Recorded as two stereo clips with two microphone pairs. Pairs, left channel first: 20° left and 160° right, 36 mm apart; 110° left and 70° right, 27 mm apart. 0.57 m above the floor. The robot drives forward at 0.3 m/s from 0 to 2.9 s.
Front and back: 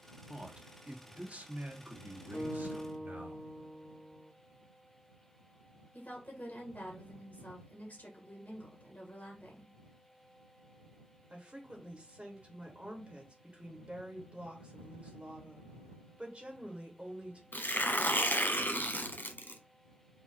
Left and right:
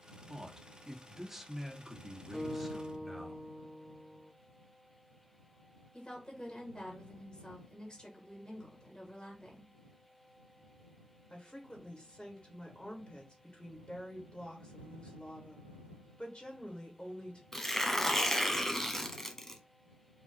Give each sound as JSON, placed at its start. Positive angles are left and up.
{"t": 0.3, "sound": "a man speaking", "azimuth_deg": -115, "distance_m": 0.8}
{"t": 2.3, "sound": "a guitar", "azimuth_deg": 60, "distance_m": 1.8}
{"t": 5.9, "sound": "a woman speaking", "azimuth_deg": 60, "distance_m": 1.6}
{"t": 11.3, "sound": "a woman speaking", "azimuth_deg": 150, "distance_m": 2.0}
{"t": 17.5, "sound": "tearing paper", "azimuth_deg": 35, "distance_m": 0.9}